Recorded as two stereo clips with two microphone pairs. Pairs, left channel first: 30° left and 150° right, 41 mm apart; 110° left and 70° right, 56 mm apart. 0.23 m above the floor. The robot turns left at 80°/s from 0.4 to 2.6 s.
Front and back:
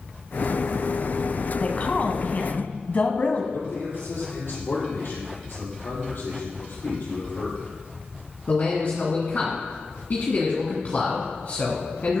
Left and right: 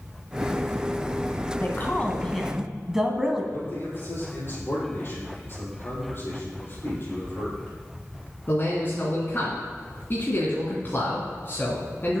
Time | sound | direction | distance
1.6 | a woman speaking | 90° left | 1.7 m
3.5 | a man speaking | 60° left | 5.5 m
8.5 | a man speaking | 70° left | 2.5 m